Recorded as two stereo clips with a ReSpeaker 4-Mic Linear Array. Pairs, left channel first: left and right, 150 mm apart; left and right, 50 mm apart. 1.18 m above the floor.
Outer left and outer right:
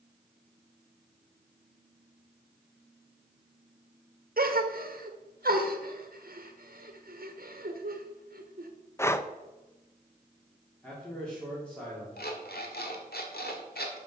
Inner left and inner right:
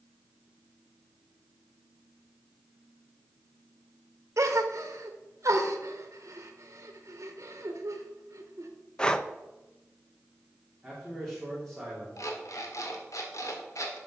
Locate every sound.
4.4 s a gasp: 65° right (ahead or behind), 1.2 m
9.0 s breathing: 15° left (ahead or behind), 0.5 m
10.8 s a man speaking: 5° left (ahead or behind), 3 m
12.2 s an alarm clock: 75° left (ahead or behind), 1.7 m